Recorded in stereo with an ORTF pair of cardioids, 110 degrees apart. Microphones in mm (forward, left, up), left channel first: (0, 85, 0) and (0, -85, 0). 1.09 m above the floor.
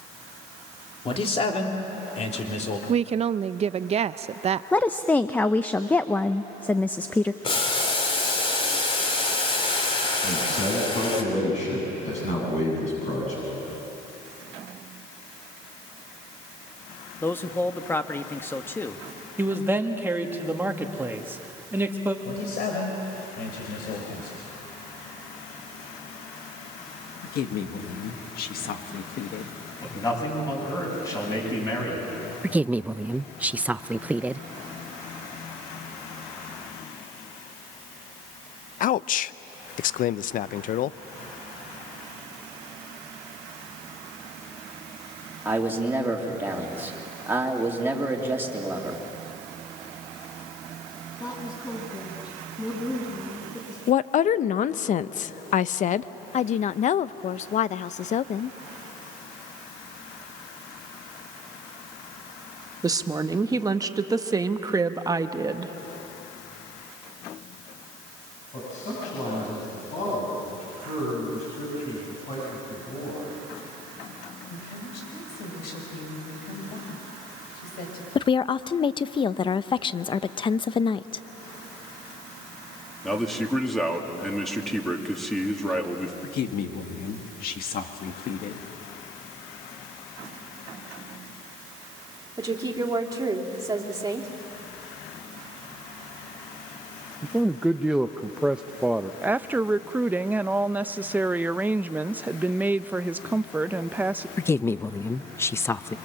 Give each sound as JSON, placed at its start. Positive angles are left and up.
{"t": 1.1, "sound": "a man speaking", "azimuth_deg": 35, "distance_m": 3.5}
{"t": 2.9, "sound": "a woman speaking", "azimuth_deg": -40, "distance_m": 0.6}
{"t": 4.7, "sound": "a woman speaking", "azimuth_deg": 10, "distance_m": 0.6}
{"t": 7.4, "sound": "boiling", "azimuth_deg": 30, "distance_m": 3.5}
{"t": 10.2, "sound": "a man speaking", "azimuth_deg": 45, "distance_m": 9.0}
{"t": 17.2, "sound": "a man speaking", "azimuth_deg": 15, "distance_m": 1.3}
{"t": 19.4, "sound": "a man speaking", "azimuth_deg": -15, "distance_m": 1.9}
{"t": 22.2, "sound": "a man speaking", "azimuth_deg": 70, "distance_m": 4.0}
{"t": 27.2, "sound": "a woman speaking", "azimuth_deg": 65, "distance_m": 1.7}
{"t": 29.8, "sound": "a man speaking", "azimuth_deg": 20, "distance_m": 8.0}
{"t": 32.4, "sound": "a woman speaking", "azimuth_deg": -10, "distance_m": 0.5}
{"t": 38.8, "sound": "a man speaking", "azimuth_deg": 55, "distance_m": 0.5}
{"t": 45.5, "sound": "a man speaking", "azimuth_deg": -15, "distance_m": 3.0}
{"t": 51.2, "sound": "a woman speaking", "azimuth_deg": 20, "distance_m": 8.5}
{"t": 53.9, "sound": "a woman speaking", "azimuth_deg": 50, "distance_m": 0.7}
{"t": 56.3, "sound": "a woman speaking", "azimuth_deg": 45, "distance_m": 0.6}
{"t": 62.8, "sound": "a woman speaking", "azimuth_deg": -20, "distance_m": 1.1}
{"t": 68.5, "sound": "a man speaking", "azimuth_deg": 45, "distance_m": 8.5}
{"t": 74.5, "sound": "a woman speaking", "azimuth_deg": 70, "distance_m": 6.5}
{"t": 78.2, "sound": "a woman speaking", "azimuth_deg": 30, "distance_m": 0.6}
{"t": 83.0, "sound": "a man speaking", "azimuth_deg": 0, "distance_m": 2.5}
{"t": 86.2, "sound": "a woman speaking", "azimuth_deg": 65, "distance_m": 2.0}
{"t": 92.4, "sound": "a woman speaking", "azimuth_deg": -20, "distance_m": 3.0}
{"t": 97.2, "sound": "a man speaking", "azimuth_deg": -5, "distance_m": 0.6}
{"t": 99.2, "sound": "a woman speaking", "azimuth_deg": -10, "distance_m": 0.5}
{"t": 104.4, "sound": "a woman speaking", "azimuth_deg": 15, "distance_m": 0.5}